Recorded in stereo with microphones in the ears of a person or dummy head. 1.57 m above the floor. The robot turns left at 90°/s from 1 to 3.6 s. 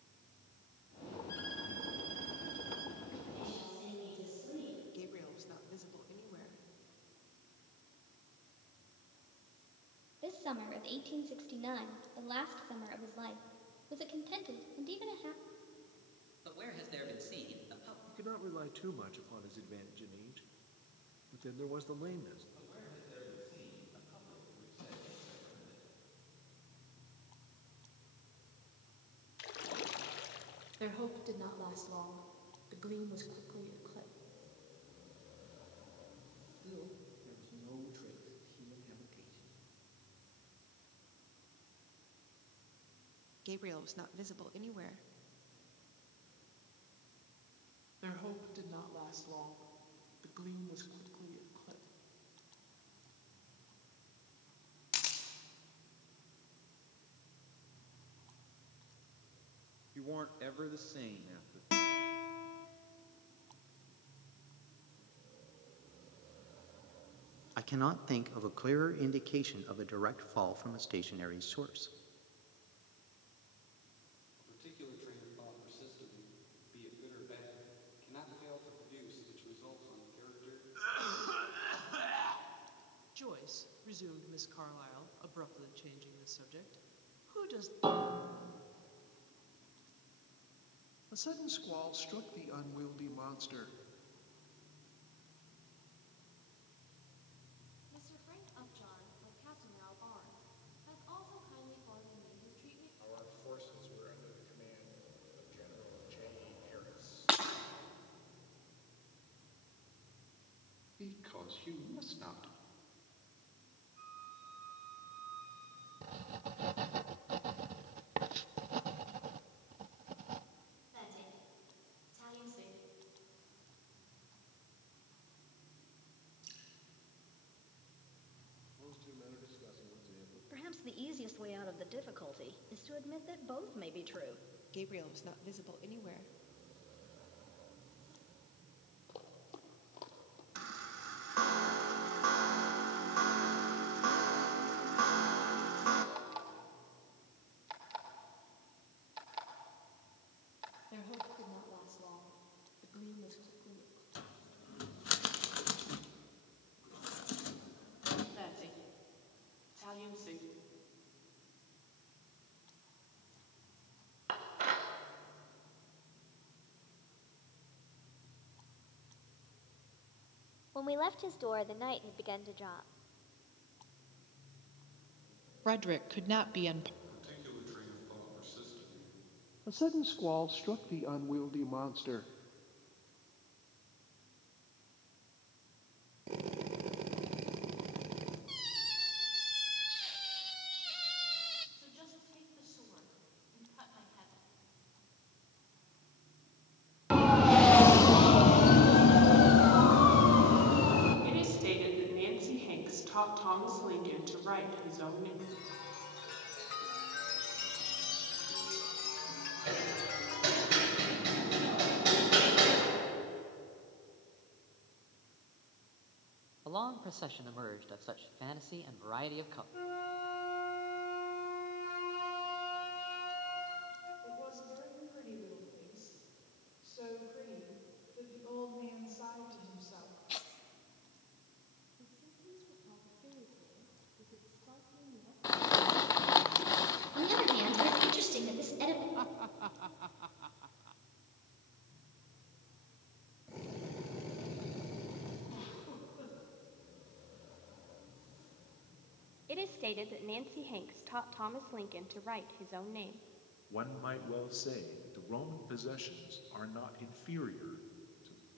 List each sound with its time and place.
1.3 s a violin: 25° left, 1.5 m; by 3.0 s 130° right, 1.5 m
3.3 s a woman speaking: 80° right, 9.5 m; by 4.8 s 75° right (ahead or behind), 9.5 m
4.9 s a woman speaking: 80° left, 4 m
10.2 s a woman speaking: 25° right (ahead or behind), 2.5 m
16.4 s a man speaking: 55° right (ahead or behind), 4 m
18.1 s a man speaking: 45° right (ahead or behind), 1.2 m
22.6 s a man speaking: 5° left (ahead or behind), 9.5 m
24.8 s a drawer: 80° left, 5 m
29.4 s a splash: 65° left (ahead or behind), 0.9 m
30.8 s a woman speaking: 45° right (ahead or behind), 2.5 m
36.6 s a man speaking: 40° right (ahead or behind), 3 m
43.5 s a woman speaking: 60° right (ahead or behind), 0.8 m
48.0 s a woman speaking: 50° right (ahead or behind), 1.9 m
54.9 s a camera shutter: 40° left (ahead or behind), 1.4 m
60.0 s a man speaking: 45° right (ahead or behind), 1.0 m
61.7 s a guitar: 45° left (ahead or behind), 0.9 m
67.6 s a man speaking: 55° right (ahead or behind), 0.6 m
74.4 s a man speaking: 30° left (ahead or behind), 4.5 m
80.8 s a cough: 70° right (ahead or behind), 1.9 m
83.2 s a woman speaking: 85° right, 1.4 m
87.8 s a piano: 20° right (ahead or behind), 1.1 m
91.1 s a man speaking: 80° left, 2 m
97.9 s a woman speaking: 70° left (ahead or behind), 3 m
103.0 s a man speaking: 70° left (ahead or behind), 4.5 m
107.3 s breaking glass: 5° right (ahead or behind), 2.5 m
111.0 s a man speaking: centre (ahead or behind), 3.5 m
114.0 s a flute: 55° right (ahead or behind), 2.5 m
116.0 s writing: 45° right (ahead or behind), 0.5 m
120.9 s a woman speaking: 60° right (ahead or behind), 7 m
126.4 s dripping: 60° right (ahead or behind), 9 m
128.8 s a man speaking: 15° right (ahead or behind), 3.5 m
130.5 s a woman speaking: centre (ahead or behind), 1.7 m
134.7 s a woman speaking: 45° left (ahead or behind), 1.4 m
139.1 s running footsteps: 40° left (ahead or behind), 3.5 m; by 140.4 s 55° left (ahead or behind), 4 m
140.6 s a chime: 55° right (ahead or behind), 1.6 m
146.2 s an alarm clock: 25° right (ahead or behind), 3.5 m
150.9 s a woman speaking: 35° left (ahead or behind), 2.5 m
154.2 s a cupboard door: 55° left (ahead or behind), 1.1 m
158.3 s a woman speaking: centre (ahead or behind), 4.5 m
164.3 s dishes clattering: 40° right (ahead or behind), 1.8 m
170.8 s a woman speaking: 25° left (ahead or behind), 0.5 m
175.7 s a woman speaking: 40° right (ahead or behind), 0.7 m
177.0 s a man speaking: 60° right (ahead or behind), 5.5 m
179.7 s a man speaking: 15° left (ahead or behind), 0.8 m
186.3 s a drill: 45° right (ahead or behind), 0.9 m
188.5 s a squeak: centre (ahead or behind), 0.6 m
191.8 s a woman speaking: centre (ahead or behind), 6.5 m
197.1 s a siren: 5° right (ahead or behind), 2.5 m; by 201.1 s 70° left (ahead or behind), 4 m
201.2 s a woman speaking: 75° right (ahead or behind), 4.5 m
205.4 s a chime: 50° left (ahead or behind), 5 m
209.7 s hammering: 60° right (ahead or behind), 8.5 m
216.7 s a man speaking: 20° right (ahead or behind), 0.9 m
219.7 s a flute: 40° left (ahead or behind), 4 m
224.2 s a woman speaking: 25° left (ahead or behind), 6.5 m
230.3 s tearing paper: 35° left (ahead or behind), 1.4 m
232.0 s a woman speaking: 35° right (ahead or behind), 3.5 m
235.4 s crumpling: 20° left (ahead or behind), 0.8 m
237.2 s a woman speaking: 50° right (ahead or behind), 4 m
239.2 s laughter: 50° right (ahead or behind), 0.5 m
243.5 s a drill: 10° right (ahead or behind), 9.5 m
245.4 s a giggle: 25° left (ahead or behind), 6.5 m
249.5 s a woman speaking: 10° right (ahead or behind), 1.3 m
253.7 s a man speaking: 55° left (ahead or behind), 2 m